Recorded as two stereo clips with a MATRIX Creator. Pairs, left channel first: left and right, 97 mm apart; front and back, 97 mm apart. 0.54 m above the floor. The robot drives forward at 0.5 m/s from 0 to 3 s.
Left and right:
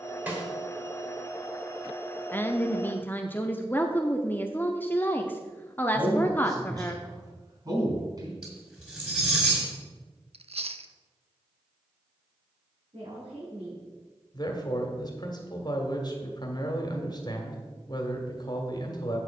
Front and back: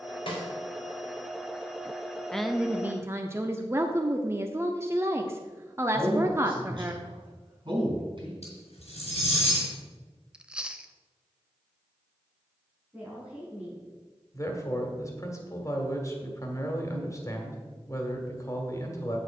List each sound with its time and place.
0.3 s a snare drum: 15° right, 2.5 m
2.3 s a woman speaking: 70° left, 0.6 m; by 6.9 s 140° left, 0.7 m
5.9 s a man speaking: 140° right, 4.5 m
8.4 s cutlery clinking: 5° right, 4.5 m
10.3 s chewing: 100° right, 0.6 m
12.9 s a woman speaking: 105° right, 5 m
14.3 s a man speaking: 55° left, 1.7 m